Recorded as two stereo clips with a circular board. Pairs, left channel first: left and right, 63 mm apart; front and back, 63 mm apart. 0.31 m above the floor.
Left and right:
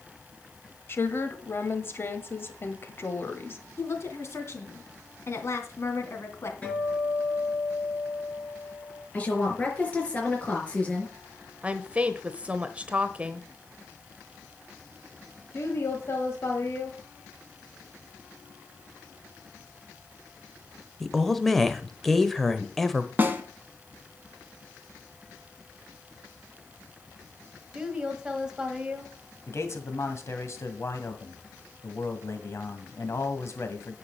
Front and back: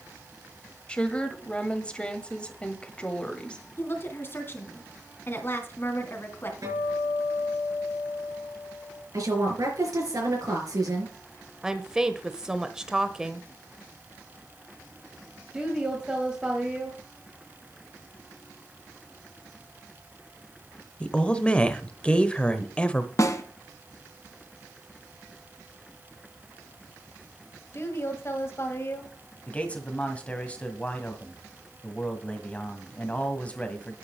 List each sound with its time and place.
0.9 s a woman speaking: 65° left, 1.4 m
3.8 s a woman speaking: 50° left, 2.5 m
6.6 s a guitar: 160° left, 6 m
9.1 s a woman speaking: 160° left, 4.5 m
11.6 s a woman speaking: 115° right, 0.9 m
15.5 s a woman speaking: 110° left, 1.6 m
21.0 s a woman speaking: 10° left, 0.9 m
23.2 s a snare drum: 30° right, 1.2 m
27.7 s a woman speaking: 15° right, 1.8 m
29.5 s a man speaking: 65° left, 2 m